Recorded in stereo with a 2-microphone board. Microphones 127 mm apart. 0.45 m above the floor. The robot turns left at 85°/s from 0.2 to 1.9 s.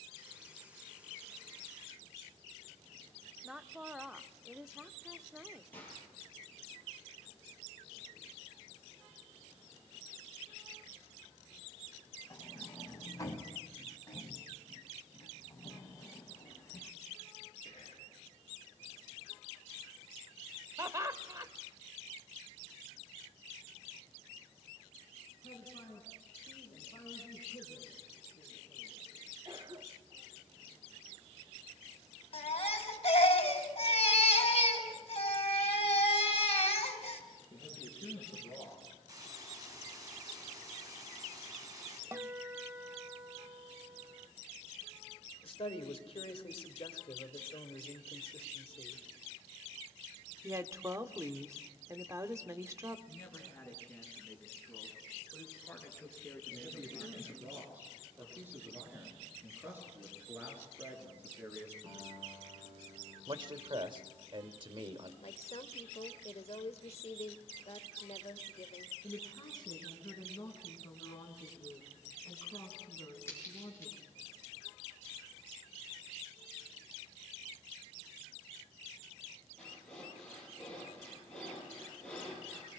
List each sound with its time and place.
3.4 s a woman speaking: 5° right (ahead or behind), 0.7 m
5.7 s a gunshot: 15° left (ahead or behind), 8 m
12.3 s a sliding door: 30° left (ahead or behind), 2.5 m
17.6 s whispering: 40° left (ahead or behind), 6 m
20.8 s laughter: 25° right (ahead or behind), 1.3 m
25.4 s a man speaking: 55° left (ahead or behind), 4.5 m
29.4 s a cough: 35° right (ahead or behind), 1.1 m
32.3 s a baby crying: 60° left (ahead or behind), 3 m
37.5 s a man speaking: 35° left (ahead or behind), 10 m
39.1 s a hiss: 30° right (ahead or behind), 4 m
42.1 s a guitar: 20° right (ahead or behind), 0.5 m
45.4 s a man speaking: 50° left (ahead or behind), 1.9 m
50.4 s a woman speaking: 25° right (ahead or behind), 0.8 m
53.1 s a man speaking: 15° left (ahead or behind), 5 m
56.5 s a man speaking: 15° right (ahead or behind), 6 m
61.8 s a piano: 35° right (ahead or behind), 5 m
63.3 s a man speaking: 40° right (ahead or behind), 1.5 m
65.2 s a woman speaking: 55° left (ahead or behind), 1.2 m
69.0 s a woman speaking: 35° left (ahead or behind), 4.5 m
73.2 s a crack: 20° left (ahead or behind), 7.5 m
79.6 s breathing: 5° left (ahead or behind), 9.5 m